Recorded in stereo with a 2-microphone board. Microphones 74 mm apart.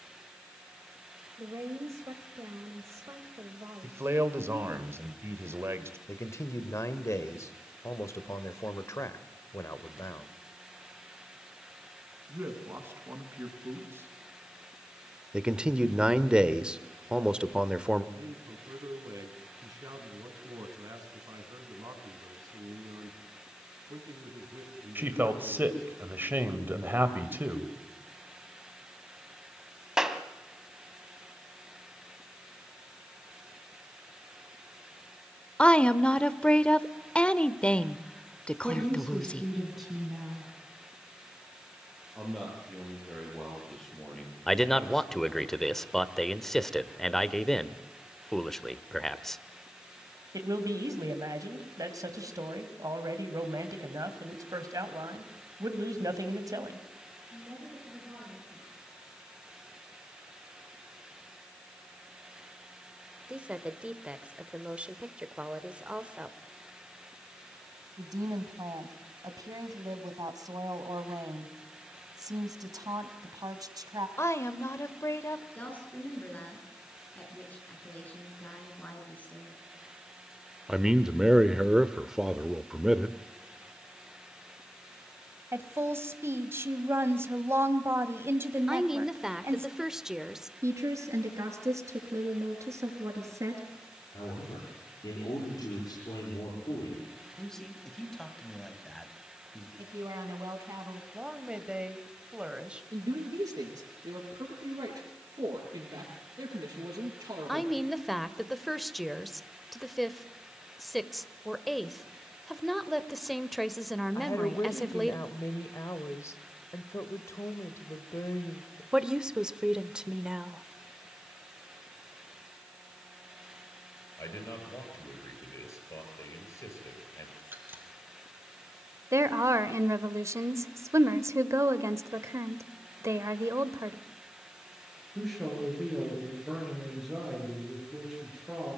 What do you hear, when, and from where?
1.4 s a woman speaking: 45° right (ahead or behind), 1.5 m
3.8 s a man speaking: 35° right (ahead or behind), 1.8 m
6.1 s a man speaking: 40° left (ahead or behind), 1.5 m
12.3 s a man speaking: 35° right (ahead or behind), 4 m
15.3 s a man speaking: 15° right (ahead or behind), 1.1 m
18.1 s a man speaking: 55° right (ahead or behind), 4 m
24.9 s a man speaking: 30° right (ahead or behind), 2 m
30.0 s a clap: 10° right (ahead or behind), 1.8 m
35.6 s a woman speaking: 15° left (ahead or behind), 0.8 m
38.6 s a woman speaking: centre (ahead or behind), 4 m
42.1 s a man speaking: 5° left (ahead or behind), 8 m
44.5 s a man speaking: 5° left (ahead or behind), 1.0 m
50.3 s a man speaking: 55° right (ahead or behind), 2.5 m
57.3 s a woman speaking: 10° right (ahead or behind), 8.5 m
63.3 s a woman speaking: 15° right (ahead or behind), 1.3 m
68.0 s a woman speaking: 60° right (ahead or behind), 2.5 m
74.2 s a woman speaking: 40° left (ahead or behind), 1.4 m
75.5 s a woman speaking: 20° left (ahead or behind), 6 m
80.7 s a man speaking: 10° right (ahead or behind), 0.8 m
85.5 s a woman speaking: 35° right (ahead or behind), 1.8 m
88.7 s a woman speaking: 5° right (ahead or behind), 1.2 m
90.6 s a woman speaking: 45° right (ahead or behind), 5 m
94.1 s a man speaking: 60° left (ahead or behind), 9.5 m
97.4 s a man speaking: 5° left (ahead or behind), 3 m
99.8 s a woman speaking: 50° right (ahead or behind), 3.5 m
101.1 s a woman speaking: 15° right (ahead or behind), 2.0 m
102.9 s a man speaking: 55° right (ahead or behind), 5.5 m
107.5 s a woman speaking: centre (ahead or behind), 1.1 m
114.2 s a woman speaking: 40° left (ahead or behind), 1.5 m
118.9 s a woman speaking: 10° right (ahead or behind), 1.1 m
124.2 s a man speaking: 45° left (ahead or behind), 6.5 m
127.4 s a crack: 30° right (ahead or behind), 3.5 m
129.1 s a woman speaking: 40° right (ahead or behind), 1.1 m
135.2 s a man speaking: centre (ahead or behind), 8 m